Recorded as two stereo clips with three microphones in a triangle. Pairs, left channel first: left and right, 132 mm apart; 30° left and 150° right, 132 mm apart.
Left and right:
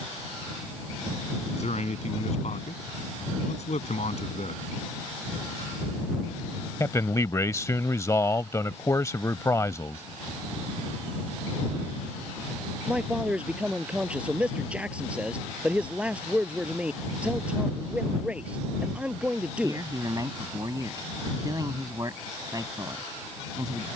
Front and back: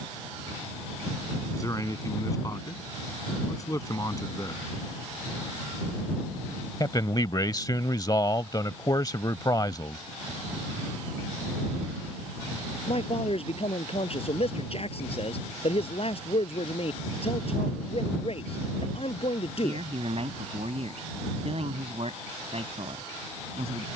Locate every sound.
1.5 s a man speaking: 90° left
6.8 s a man speaking: 50° left
12.9 s a man speaking: 10° right
19.6 s a man speaking: 145° right